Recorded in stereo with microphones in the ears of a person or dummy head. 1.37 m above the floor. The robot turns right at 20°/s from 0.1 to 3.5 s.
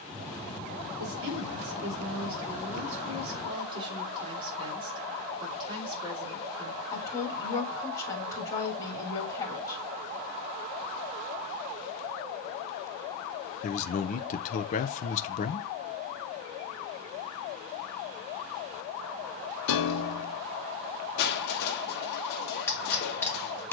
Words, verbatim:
This image is the most illustrious politician of times past, of times present, and I told your coachman to drive me in your carriage. There is no need to telegraph for Mister Brown.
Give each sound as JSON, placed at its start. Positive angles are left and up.
{"t": 1.0, "sound": "a woman speaking", "azimuth_deg": -75, "distance_m": 4.0}
{"t": 6.9, "sound": "a woman speaking", "side_deg": 20, "distance_m": 3.0}
{"t": 13.6, "sound": "a man speaking", "side_deg": 40, "distance_m": 0.7}
{"t": 19.7, "sound": "a piano", "side_deg": 85, "distance_m": 1.1}
{"t": 21.2, "sound": "crushing", "side_deg": 65, "distance_m": 1.9}
{"t": 22.7, "sound": "a pop", "side_deg": 15, "distance_m": 2.0}